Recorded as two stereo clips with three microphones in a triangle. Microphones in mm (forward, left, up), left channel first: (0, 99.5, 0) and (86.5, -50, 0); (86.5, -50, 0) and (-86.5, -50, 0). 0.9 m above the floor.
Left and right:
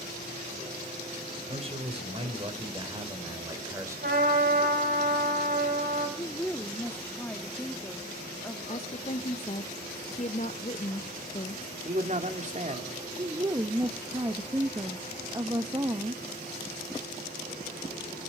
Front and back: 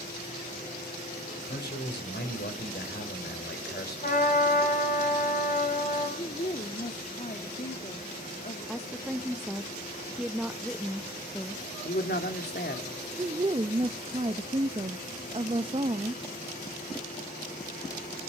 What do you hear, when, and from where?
1.5 s a man speaking: 10° right, 4.5 m; by 4.1 s 15° left, 4 m
4.0 s a trumpet: 35° right, 5.5 m
6.2 s a woman speaking: 40° left, 1.6 m
8.7 s a woman speaking: 95° left, 0.7 m
11.8 s a man speaking: 15° right, 2 m
13.2 s a woman speaking: 125° right, 0.6 m